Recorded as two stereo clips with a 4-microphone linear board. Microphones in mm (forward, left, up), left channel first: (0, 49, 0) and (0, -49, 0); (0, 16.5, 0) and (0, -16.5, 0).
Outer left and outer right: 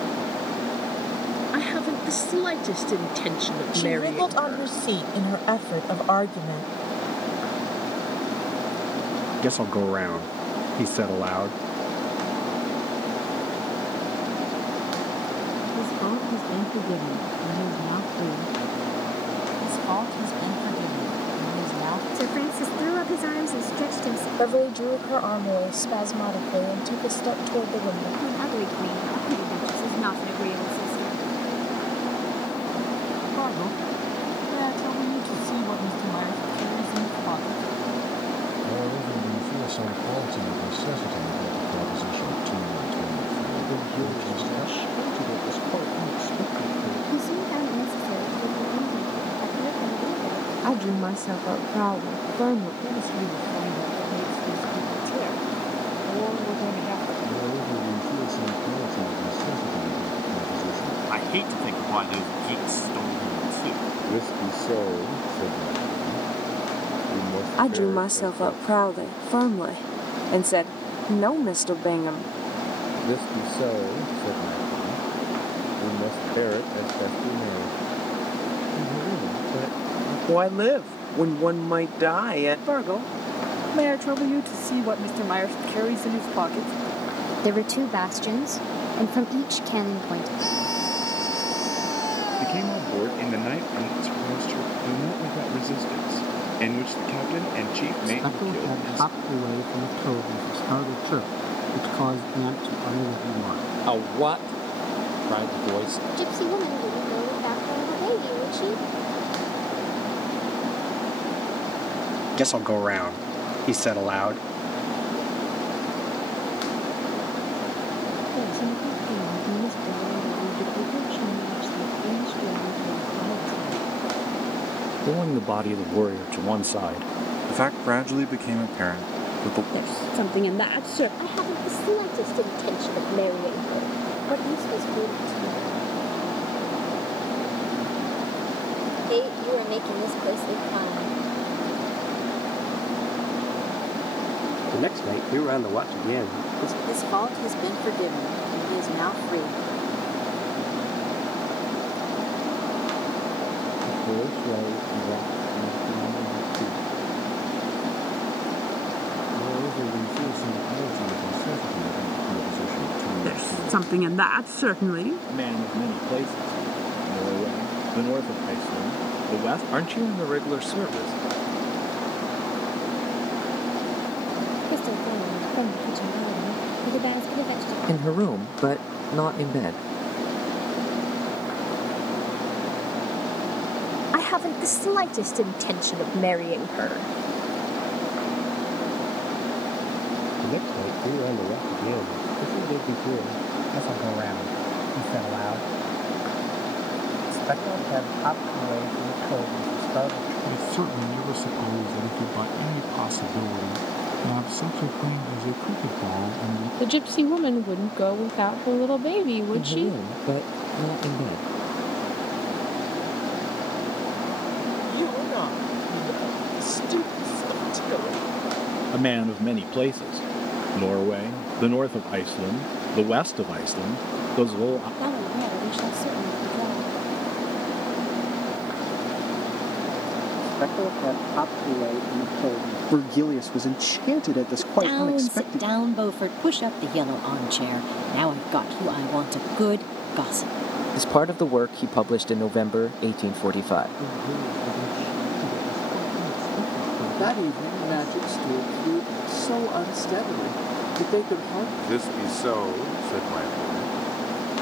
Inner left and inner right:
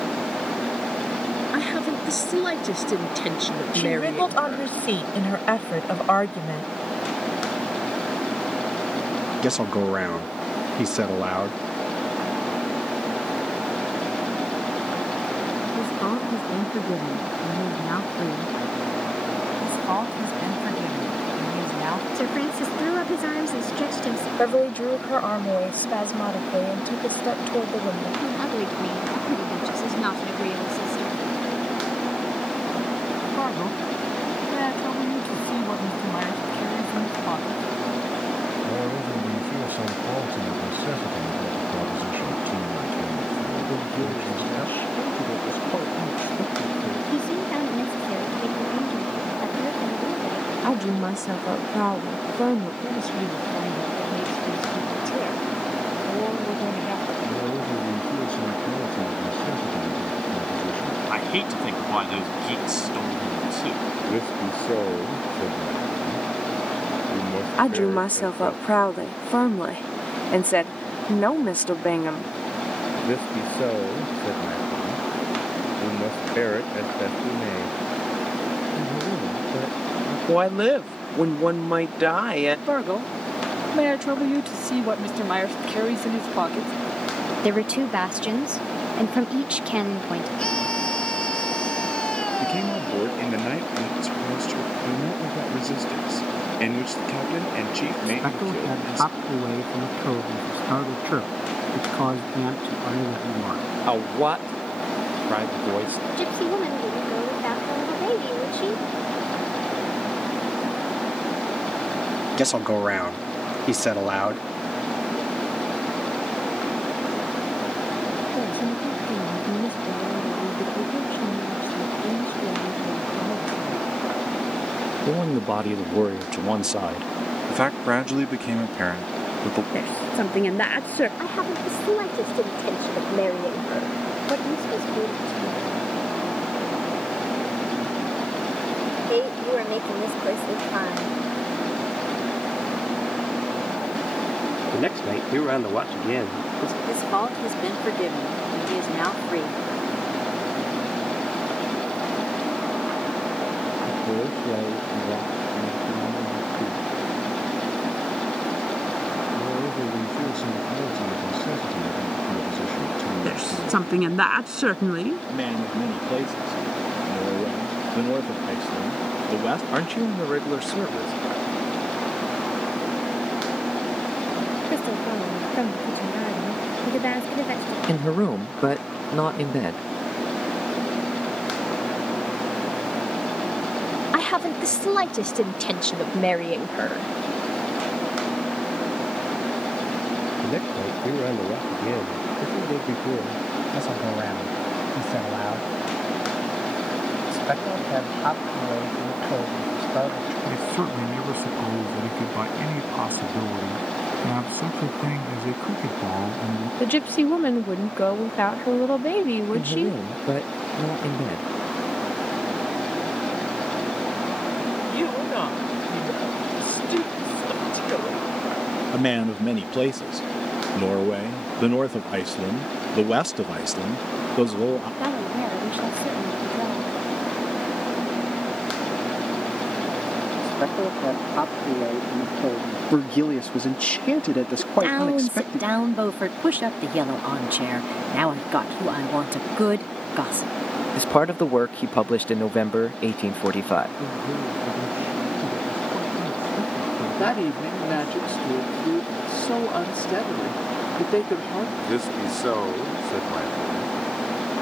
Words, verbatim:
I haven't the slightest intention of she marrying She wriggled her. on her seat in her effort of argument. Guess I'll go around, he said aloud. His fault has been forgiven, and he is now free. His fault has been forgiven, and he is now free. Sir Francis threw up his arms and stretched himself. Beverly drew her arm away spasmodically and took a step toward the window. An ugly queen, a pretty duchess, is not an agreeable sister. Cardinal, yeah, so we need to see what Mister Myers carries in his pocket. Moreover, we feel some quality of uncertainty about the proposition of team like him. The jury is not thinking of this quite unexpected. He soon found it necessary to take the angel, but he looked in the window. I drew myself up proudly, firmly. Let us really find out what makes these people tick, or we're going to have to. Moreover, we feel some quality of uncertainty about the proposition. I hate to think of why those geeks stole him too. This be so, said I drew myself up proudly, firmly, and said, "No, Mister Bingham." This be so, said Matthew. We must bear it as best we may. But why live when one might die at... Fargo, may I trouble you to see what Mister Myers carries in his pocket? There were two bastions, and from each cannon pointed. They came on board in the night and surprised her, though not without resistance, in which the captain and chief mate were killed. Speckles had hopped away from the cove with a startled chirp, which caused Aunt to utter the remark. A what? cried the voice. A gypsy woman wouldn't go without her little baby, would she? Guess I'll go around, he said aloud. Pulling the body of the warrior to one side, the fact gradually became apparent that the... There's something in that, sir. I haven't the slightest intention of marrying her. What is this beauty? Kate, you are making this place look fine. The next night, we were on the watch again. His, his fault has been forgiven, and he is now free. There's something in that, certainly. A man of many places. Norway, the north of Iceland, the west. Aren't you in the regular service? Crystal followed from the kitchen garden with a basket of vegetables. In her room, but not in bed. I haven't the slightest intention of marrying her. The next night, we were on the rock again. Just a little before. Guess I'll go around, he said aloud. Speckles had hopped away from the cove with a startled. I certainly never supposed that he could by any possibility have such a thing as a cricket ball and... The gypsy woman wouldn't go without her little baby, would she? Room, but not in bed. A man of many places. Norway, the north of Iceland, the west of Iceland, those little... That one there, we shall certainly be glad. Speckles had hopped away from the cove. Virgilius was enchanted at this quite down, unexpected... Sit down, Beaufort. Push up the yellow armchair. Now I've got who I want a good gossip. As part of the work he published in November eighteen forty-five. That evening, magic stood through so unsteadily that they could hardly... This be so, said my lord.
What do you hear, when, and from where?
1.5 s a woman speaking: 5° left (ahead or behind)
3.7 s a woman speaking: 50° left (ahead or behind)
9.4 s a man speaking: 20° right (ahead or behind)
15.8 s a woman speaking: 85° left
19.6 s a woman speaking: 55° right (ahead or behind)
22.1 s a woman speaking: 25° left (ahead or behind)
24.4 s a woman speaking: 50° left (ahead or behind)
28.2 s a woman speaking: 20° left (ahead or behind)
33.4 s a man speaking: 45° left (ahead or behind)
38.6 s a man speaking: 65° right (ahead or behind)
43.7 s a man speaking: 75° left (ahead or behind)
47.1 s a woman speaking: 35° left (ahead or behind)
50.6 s a woman speaking: 10° right (ahead or behind)
52.8 s a woman speaking: 20° left (ahead or behind)
57.2 s a man speaking: 40° left (ahead or behind)
61.1 s a man speaking: 20° right (ahead or behind)
64.0 s a man speaking: 40° left (ahead or behind)
67.6 s a woman speaking: 50° left (ahead or behind)
73.0 s a man speaking: 55° left (ahead or behind)
78.8 s a man speaking: 5° left (ahead or behind)
80.3 s a woman speaking: 30° right (ahead or behind)
82.7 s a man speaking: 25° right (ahead or behind)
87.4 s a woman speaking: 35° right (ahead or behind)
90.4 s a scream: 35° left (ahead or behind)
92.4 s a man speaking: 10° left (ahead or behind)
98.1 s a man speaking: 55° right (ahead or behind)
103.9 s a man speaking: 55° right (ahead or behind)
106.1 s a woman speaking: 45° left (ahead or behind)
112.4 s a man speaking: 5° right (ahead or behind)
118.3 s a woman speaking: 75° left (ahead or behind)
125.1 s a man speaking: 20° right (ahead or behind)
127.5 s a man speaking: 25° right (ahead or behind)
129.7 s a woman speaking: 60° left (ahead or behind)
131.2 s a woman speaking: 75° left (ahead or behind)
134.3 s a woman speaking: 35° left (ahead or behind)
139.1 s a woman speaking: 70° right (ahead or behind)
144.7 s a man speaking: 40° left (ahead or behind)
146.9 s a woman speaking: 45° left (ahead or behind)
153.9 s a man speaking: 55° left (ahead or behind)
159.3 s a man speaking: 25° left (ahead or behind)
163.2 s a woman speaking: 20° right (ahead or behind)
165.3 s a man speaking: 20° right (ahead or behind)
169.7 s a man speaking: centre (ahead or behind)
174.7 s a woman speaking: 65° left (ahead or behind)
177.9 s a man speaking: 35° left (ahead or behind)
184.1 s a woman speaking: 25° left (ahead or behind)
190.4 s a man speaking: 85° left
193.7 s a man speaking: 15° right (ahead or behind)
197.3 s a man speaking: 25° right (ahead or behind)
200.4 s a man speaking: 70° right (ahead or behind)
206.8 s a woman speaking: 65° left (ahead or behind)
209.5 s a man speaking: 75° left (ahead or behind)
214.9 s a woman speaking: 45° left (ahead or behind)
218.9 s a man speaking: 15° right (ahead or behind)
225.0 s a woman speaking: 55° right (ahead or behind)
230.4 s a man speaking: 15° left (ahead or behind)
232.9 s a man speaking: 40° left (ahead or behind)
234.6 s a woman speaking: 65° right (ahead or behind)
241.0 s a man speaking: 45° left (ahead or behind)
244.0 s a man speaking: 80° right
247.2 s a woman speaking: 40° left (ahead or behind)
251.8 s a man speaking: centre (ahead or behind)